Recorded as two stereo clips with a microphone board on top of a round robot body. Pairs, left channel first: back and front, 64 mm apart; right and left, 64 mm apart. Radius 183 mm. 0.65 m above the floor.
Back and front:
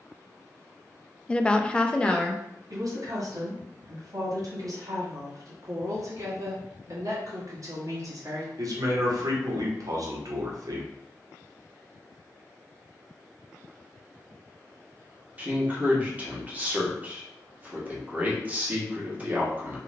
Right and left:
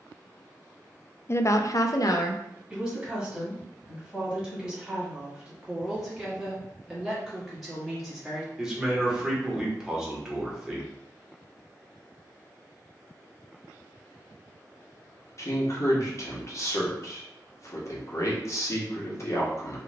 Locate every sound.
1.3 s a woman speaking: 115° right, 0.5 m; by 2.4 s 105° right, 1.1 m
2.7 s a woman speaking: 10° left, 2 m
5.6 s a woman speaking: 5° left, 1.7 m
8.6 s a man speaking: 10° left, 1.8 m
15.4 s a man speaking: 60° right, 1.9 m